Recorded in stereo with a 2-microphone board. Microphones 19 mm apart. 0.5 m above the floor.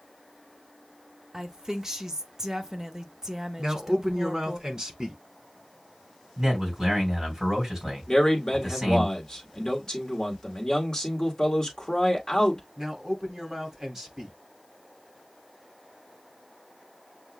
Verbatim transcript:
I think she's definitely damaged. Now open your mouth and speak. Ned was glaring at him ferociously. Married men have same... wives, and don't seem to want them, and young single fellows cry out. Now open your mouth and speak.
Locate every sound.
1.3 s a woman speaking: 35° right (ahead or behind), 0.8 m
3.6 s a man speaking: 45° right (ahead or behind), 1.6 m
6.4 s a man speaking: 25° right (ahead or behind), 3.5 m
8.1 s a man speaking: 25° left (ahead or behind), 1.5 m
12.8 s a man speaking: 25° right (ahead or behind), 2.5 m